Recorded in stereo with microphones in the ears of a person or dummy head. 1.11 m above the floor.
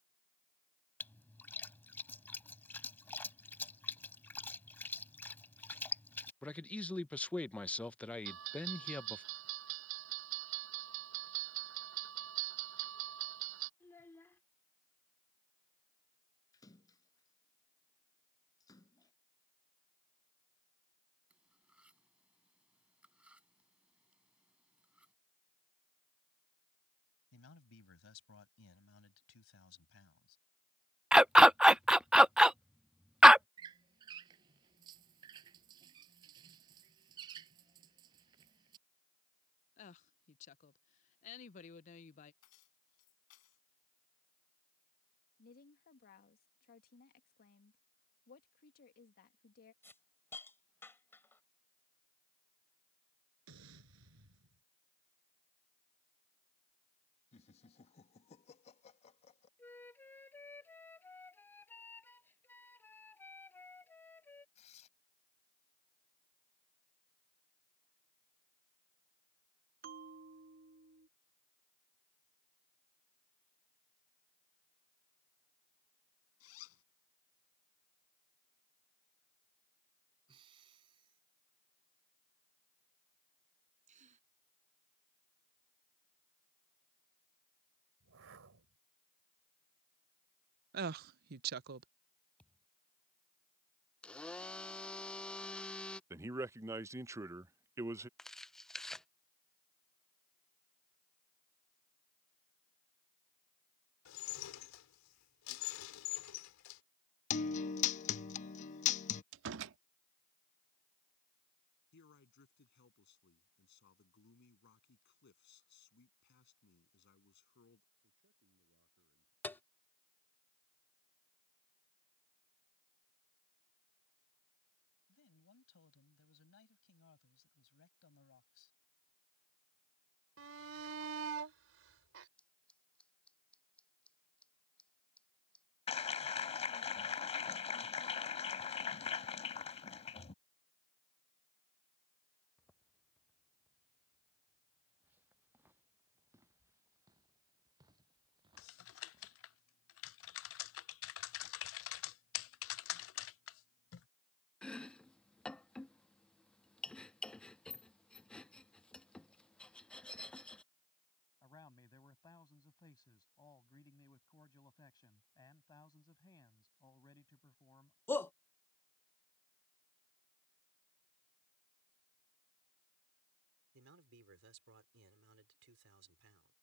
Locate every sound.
1.0 s a splash: 10° left (ahead or behind)
6.4 s a man speaking: 10° left (ahead or behind)
8.2 s a bell: 80° right
13.8 s a child speaking: 15° left (ahead or behind)
16.5 s a splash: 20° left (ahead or behind)
21.3 s cutlery clinking: 5° right (ahead or behind)
27.3 s a man speaking: 85° left
31.1 s a dog barking: centre (ahead or behind)
33.6 s a squeak: 25° right (ahead or behind)
39.8 s a woman speaking: 40° left (ahead or behind)
42.4 s keys jangling: 90° left
45.4 s a woman speaking: 50° left (ahead or behind)
49.8 s a hiss: 15° left (ahead or behind)
53.5 s an explosion: 80° right
57.3 s laughter: 40° left (ahead or behind)
59.6 s a flute: 10° left (ahead or behind)
64.5 s tearing paper: 40° left (ahead or behind)
69.8 s a bell: 50° right (ahead or behind)
76.4 s a zipper: 85° left
80.3 s breathing: 30° right (ahead or behind)
83.9 s a gasp: 40° right (ahead or behind)
88.0 s a whoosh: 85° right
90.7 s a woman speaking: 55° right (ahead or behind)
92.4 s a thud: 10° left (ahead or behind)
94.0 s a blender: 5° left (ahead or behind)
96.1 s a man speaking: 15° right (ahead or behind)
98.2 s tearing paper: 5° left (ahead or behind)
104.0 s dishes clattering: 80° left
107.3 s a guitar: 40° left (ahead or behind)
109.3 s a door slam: 75° right (ahead or behind)
111.9 s a man speaking: 65° left (ahead or behind)
118.0 s a man speaking: 70° right (ahead or behind)
119.4 s tapping: 10° left (ahead or behind)
125.1 s a man speaking: 75° left (ahead or behind)
130.4 s a shout: 75° right (ahead or behind)
132.4 s scissors: 5° left (ahead or behind)
135.9 s a clap: 35° left (ahead or behind)
142.6 s footsteps: 5° left (ahead or behind); by 149.6 s 30° right (ahead or behind)
148.6 s typing on a keyboard: 70° left (ahead or behind)
154.6 s chopping: 5° left (ahead or behind)
161.4 s a man speaking: 20° left (ahead or behind)
168.1 s a shout: 10° left (ahead or behind)
173.7 s a man speaking: 70° right (ahead or behind)